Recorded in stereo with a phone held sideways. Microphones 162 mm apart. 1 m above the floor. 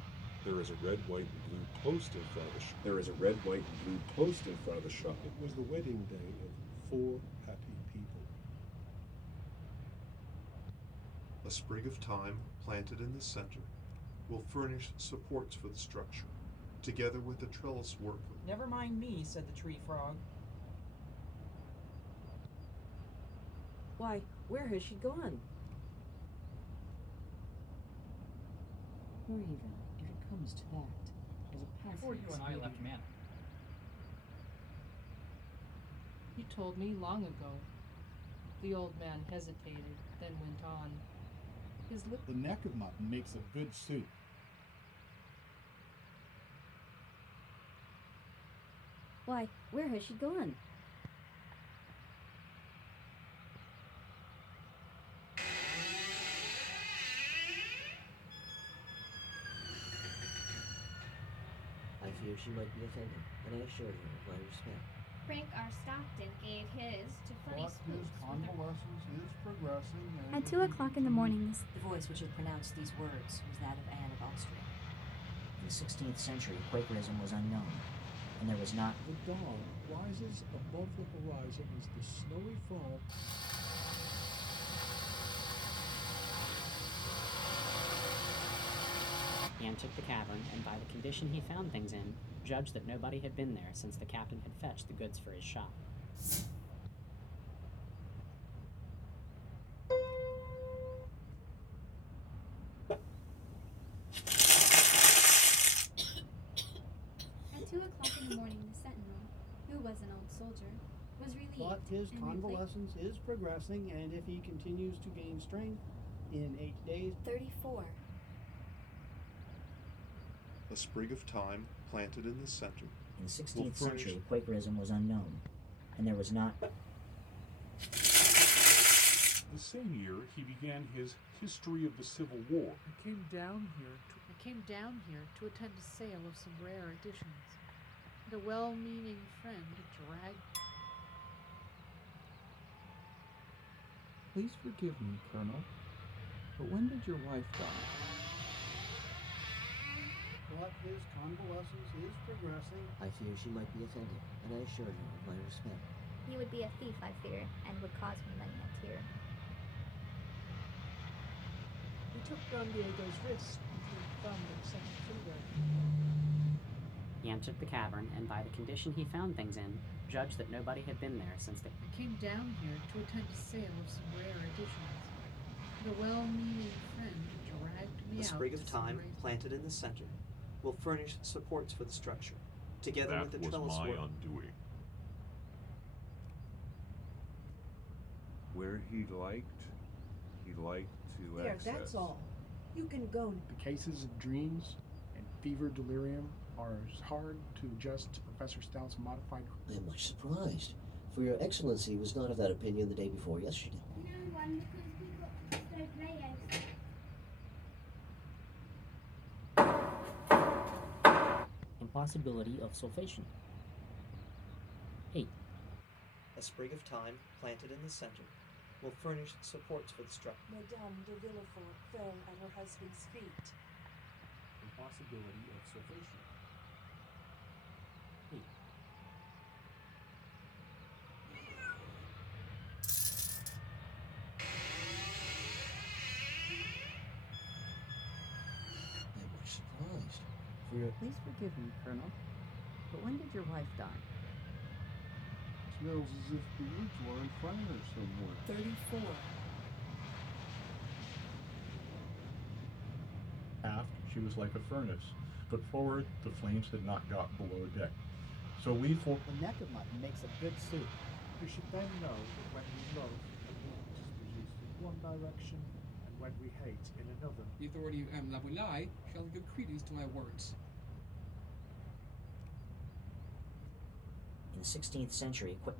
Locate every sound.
0.5 s a man speaking: 40° right (ahead or behind), 0.7 m
2.8 s a man speaking: 55° right (ahead or behind), 1.1 m
5.2 s a man speaking: 50° right (ahead or behind), 0.7 m
11.4 s a man speaking: 40° right (ahead or behind), 2 m
18.4 s a woman speaking: 55° left (ahead or behind), 1.2 m
24.0 s a woman speaking: 10° left (ahead or behind), 1.0 m
29.3 s a woman speaking: 60° left (ahead or behind), 1.4 m
31.9 s a man speaking: 60° right (ahead or behind), 2 m
36.4 s a woman speaking: 35° right (ahead or behind), 1.0 m
42.3 s a man speaking: 45° right (ahead or behind), 1.0 m
49.3 s a woman speaking: 10° left (ahead or behind), 0.6 m
55.4 s a squeak: 65° right (ahead or behind), 1.5 m
62.0 s a man speaking: 35° right (ahead or behind), 1.4 m
65.3 s a woman speaking: 45° right (ahead or behind), 1.3 m
67.5 s a man speaking: 20° right (ahead or behind), 1.3 m
70.3 s a woman speaking: 15° left (ahead or behind), 0.5 m
71.7 s a woman speaking: 45° right (ahead or behind), 2 m
75.6 s a man speaking: 25° right (ahead or behind), 1.5 m
79.0 s a man speaking: 55° right (ahead or behind), 0.6 m
83.1 s sawing: 25° left (ahead or behind), 0.7 m
89.6 s a man speaking: 45° left (ahead or behind), 0.6 m
96.2 s a whoosh: 20° right (ahead or behind), 0.9 m
99.9 s a piano: 25° left (ahead or behind), 0.7 m
102.9 s crumpling: 45° left (ahead or behind), 0.7 m
106.0 s a cough: 40° right (ahead or behind), 2.0 m
107.5 s a woman speaking: 60° right (ahead or behind), 1.3 m
111.6 s a man speaking: 50° right (ahead or behind), 0.8 m
117.2 s a woman speaking: 50° right (ahead or behind), 1.9 m
120.7 s a man speaking: 55° left (ahead or behind), 0.7 m
123.2 s a man speaking: 50° right (ahead or behind), 1.2 m
126.6 s crumpling: 60° right (ahead or behind), 1.7 m
129.5 s a man speaking: 30° left (ahead or behind), 1.1 m
132.8 s a woman speaking: 15° left (ahead or behind), 0.5 m
134.3 s a woman speaking: 5° left (ahead or behind), 0.6 m
140.5 s a clink: 40° right (ahead or behind), 1.6 m
144.3 s a man speaking: 35° right (ahead or behind), 0.7 m
147.5 s a squeak: 30° right (ahead or behind), 0.7 m
150.5 s a man speaking: 85° right, 1.2 m
153.0 s a man speaking: 25° right (ahead or behind), 0.7 m
156.3 s a woman speaking: 10° right (ahead or behind), 0.8 m
162.1 s a woman speaking: 25° right (ahead or behind), 0.9 m
165.3 s a phone buzzing: 35° right (ahead or behind), 0.6 m
167.2 s a man speaking: 10° right (ahead or behind), 0.7 m
171.8 s a woman speaking: 70° right (ahead or behind), 1.3 m
178.2 s a man speaking: 40° right (ahead or behind), 2.0 m
183.0 s a man speaking: 5° right (ahead or behind), 0.6 m
188.5 s a man speaking: 15° left (ahead or behind), 0.5 m
191.4 s a woman speaking: 65° right (ahead or behind), 0.9 m
193.5 s a man speaking: 10° right (ahead or behind), 1.0 m
199.7 s a man speaking: 40° right (ahead or behind), 1.6 m
203.9 s a child speaking: 70° right (ahead or behind), 1.2 m
209.6 s hammering: 10° right (ahead or behind), 0.8 m
211.8 s a man speaking: 40° left (ahead or behind), 0.6 m
216.4 s a man speaking: 40° left (ahead or behind), 1.0 m
220.5 s a woman speaking: 50° right (ahead or behind), 1.9 m
224.6 s a man speaking: 30° right (ahead or behind), 1.1 m
231.3 s a cat meowing: 75° right (ahead or behind), 1.4 m
232.8 s a dropped coin: 20° left (ahead or behind), 0.8 m
234.4 s a squeak: 65° right (ahead or behind), 1.3 m
239.1 s a man speaking: 65° right (ahead or behind), 1.9 m
241.0 s a man speaking: 20° right (ahead or behind), 0.6 m
245.7 s a man speaking: 30° right (ahead or behind), 1.8 m
248.5 s a woman speaking: 50° right (ahead or behind), 1.3 m
253.6 s a man speaking: 25° right (ahead or behind), 1.4 m
259.3 s a man speaking: 20° right (ahead or behind), 0.6 m
261.4 s a man speaking: 40° left (ahead or behind), 1.0 m
267.6 s a man speaking: 80° right, 1.6 m
274.5 s a man speaking: 35° right (ahead or behind), 1.6 m